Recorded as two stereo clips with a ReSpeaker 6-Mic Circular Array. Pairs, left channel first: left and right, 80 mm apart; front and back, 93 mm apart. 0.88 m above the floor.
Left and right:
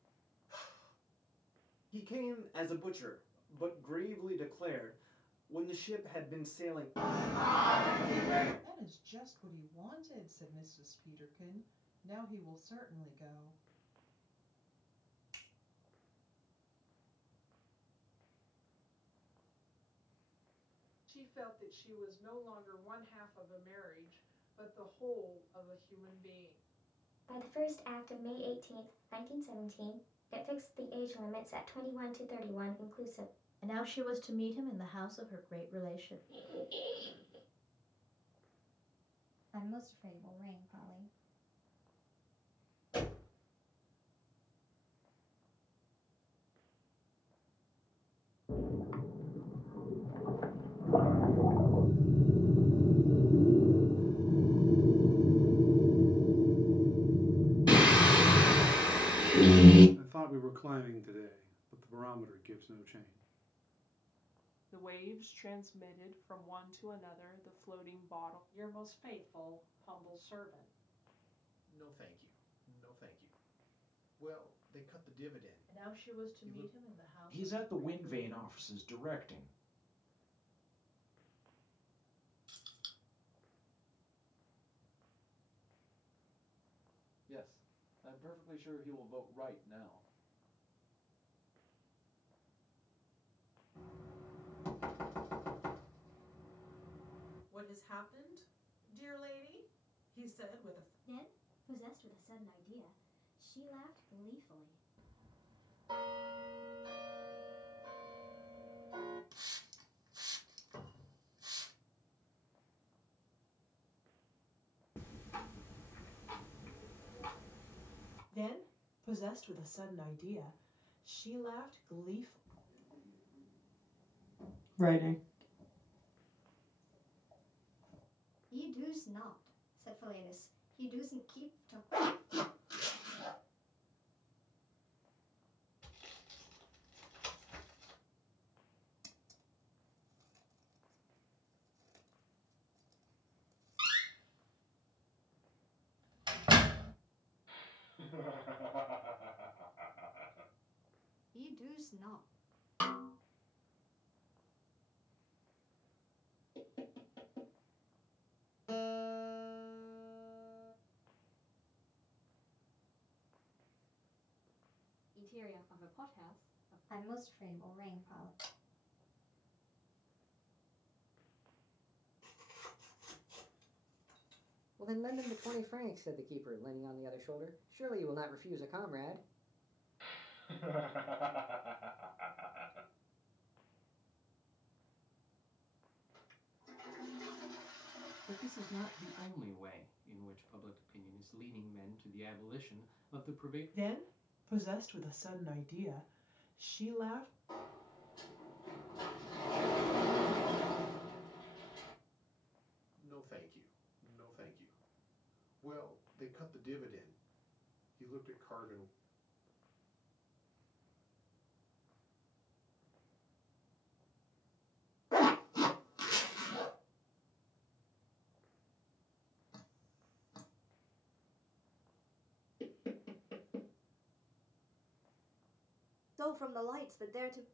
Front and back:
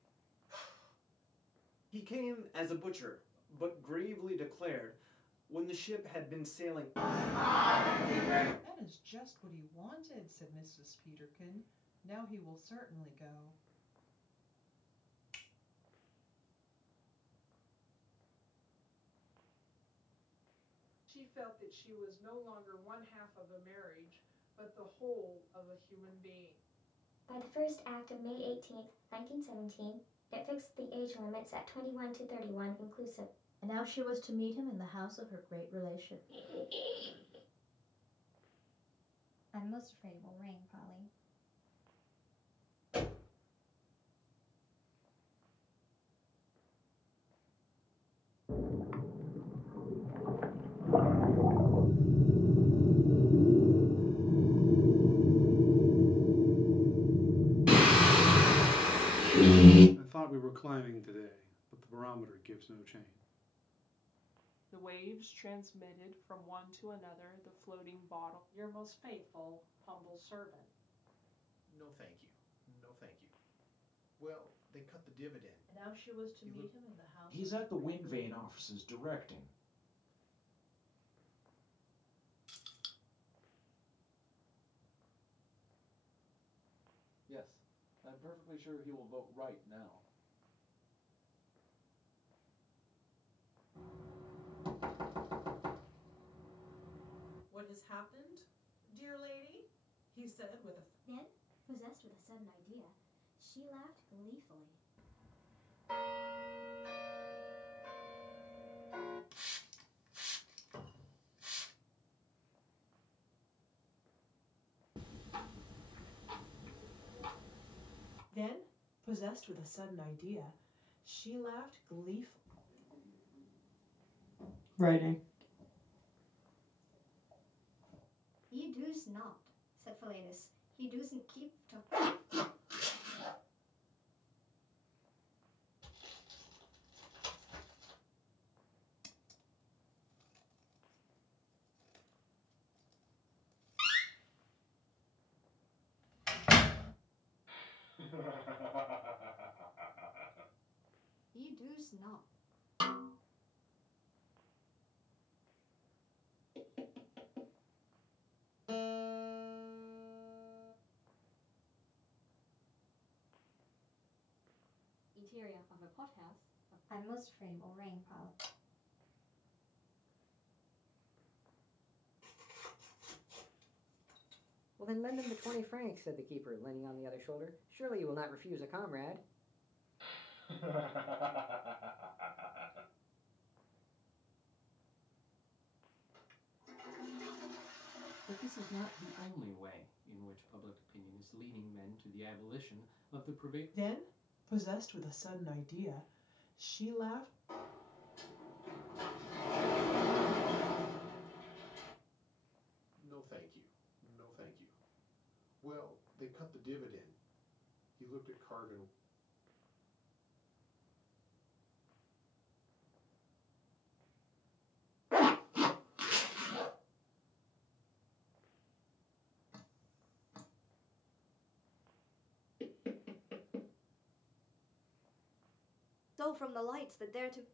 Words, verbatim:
He came as a butcher, but gravely declared, when the ship had been sailing, "That is just what he wanted," said Missus Peterkin. "Now he will certainly go." She felt that she was no longer one half of a marriage, but the whole of a human being. By the first act of May eighteenth, nineteen seventeen, it fixed the age limits at twenty-one to thirty-one inclusive. And now she was to meet him in the house of her great relation. I'm most afraid it will rain, Polly. I thought we were climbing today, but the barometer gives no change. The waves transmitted from one to another the floating bottle. Your most faithful, humble servant. No thank you. No thank you. Well, they cut the dividend. And now she was to meet him in the house. He's at the wind vane offices directing. Yes, I'm perfectly sure he will vote right now. What has happened, dear lady? He said with a... Then, possessed with a sudden idea, she laughed gleefully. Then, possessed with a sudden idea, she laughed gleefully. Writing. He does not, said Philetus. He doesn't keep to... He does not. Interior of a pothouse. I'm most afraid it will rain, Polly. Well, then lend him the twenty francs, said the keeper, leaning on the other shoulder. Surely you will not refuse a comrade. But this is not the only way in which public opinion is leading men to the abolition of the prevailing... Then, possessed with a sudden idea, she laughed. No thank you. No thank you. Well, they cut the dividend. He looked at Carvin. So from the lights that dare to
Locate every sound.
0.5 s breathing: 130° left, 1.2 m
1.9 s a man speaking: 95° left, 1.4 m
7.0 s singing: 75° left, 1.0 m
8.6 s a woman speaking: 75° right, 0.9 m
15.3 s a finger snap: 75° right, 1.0 m
21.1 s a woman speaking: 105° left, 2.5 m
27.3 s a woman speaking: 40° left, 1.5 m
33.6 s a woman speaking: straight behind, 0.9 m
36.3 s a squeak: 85° left, 1.8 m
39.5 s a woman speaking: 85° right, 1.1 m
42.9 s a door slam: 100° left, 1.6 m
48.5 s a splash: 110° left, 0.5 m
50.9 s breathing: 55° left, 1.2 m
57.7 s singing: 100° left, 2.5 m
60.0 s a man speaking: 70° right, 0.6 m
64.7 s a woman speaking: 50° left, 0.5 m
68.5 s a woman speaking: 120° left, 2.0 m
71.7 s a man speaking: 90° left, 1.2 m
75.7 s a woman speaking: 120° left, 2 m
77.3 s a man speaking: 35° left, 1.3 m
82.5 s keys jangling: 95° right, 0.7 m
87.3 s a man speaking: straight behind, 1.1 m
93.8 s knocking: 150° left, 1.5 m
97.5 s a woman speaking: 30° left, 1.6 m
101.0 s a woman speaking: 120° left, 1.1 m
105.0 s a bell: 100° right, 0.5 m
109.3 s a hiss: 100° right, 0.6 m
110.7 s a cupboard door: 120° left, 1.0 m
115.0 s ticking: 150° left, 0.9 m
118.3 s a woman speaking: 110° left, 2.5 m
122.5 s writing: 55° left, 0.9 m
128.5 s a woman speaking: 115° left, 1.8 m
131.9 s a zipper: 115° left, 2.5 m
135.8 s sawing: 160° left, 1.2 m
139.0 s scissors: 75° right, 0.6 m
143.8 s a door slam: 85° right, 0.8 m
147.5 s laughter: 70° left, 1.5 m
151.3 s a woman speaking: straight ahead, 0.6 m
152.8 s a snare drum: 155° left, 1.2 m
156.6 s knocking: 85° left, 1.1 m
158.7 s a guitar: 140° left, 1.3 m
165.2 s a woman speaking: 160° left, 1.9 m
166.9 s a woman speaking: 60° left, 1.7 m
168.4 s a camera shutter: 110° left, 2 m
172.2 s tearing paper: 110° left, 2 m
174.8 s a man speaking: 120° right, 0.5 m
180.0 s laughter: 170° left, 1.0 m
186.1 s a toilet flushing: 120° left, 1.6 m
188.3 s a man speaking: 20° left, 1.3 m
193.7 s a woman speaking: 30° right, 0.7 m
197.5 s a sliding door: 60° left, 1.2 m
203.0 s a man speaking: 150° left, 1.5 m
215.1 s a zipper: 110° left, 0.9 m
219.5 s dripping: 115° left, 0.7 m
222.6 s knocking: 75° left, 1.2 m
226.2 s a woman speaking: 95° right, 0.6 m